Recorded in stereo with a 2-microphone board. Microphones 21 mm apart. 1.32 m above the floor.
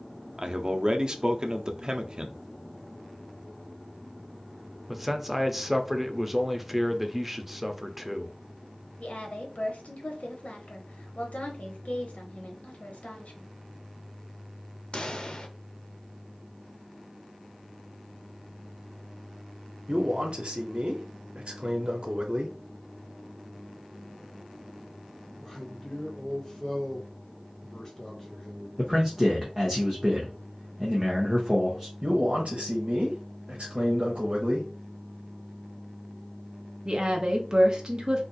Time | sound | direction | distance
0.4 | a man speaking | 40° right (ahead or behind) | 0.5 m
4.9 | a man speaking | 15° right (ahead or behind) | 0.5 m
9.0 | a woman speaking | 85° left | 1.0 m
14.9 | a pop | 30° left (ahead or behind) | 0.5 m
19.9 | a man speaking | 55° right (ahead or behind) | 0.7 m
25.4 | a man speaking | 20° left (ahead or behind) | 1.3 m
28.8 | a man speaking | 5° right (ahead or behind) | 0.8 m
32.0 | a man speaking | 70° right (ahead or behind) | 0.9 m
36.9 | a woman speaking | 35° right (ahead or behind) | 0.7 m